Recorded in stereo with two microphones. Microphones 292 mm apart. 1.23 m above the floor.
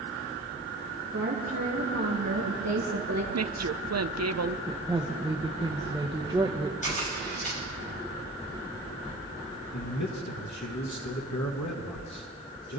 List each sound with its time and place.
1.1 s a woman speaking: 45° right (ahead or behind), 2.5 m; by 3.2 s 65° right (ahead or behind), 1.4 m
3.3 s a woman speaking: 60° right (ahead or behind), 0.6 m
4.7 s a woman speaking: 15° right (ahead or behind), 0.8 m
6.8 s a camera shutter: 25° left (ahead or behind), 5 m
9.7 s a man speaking: 75° left (ahead or behind), 1.2 m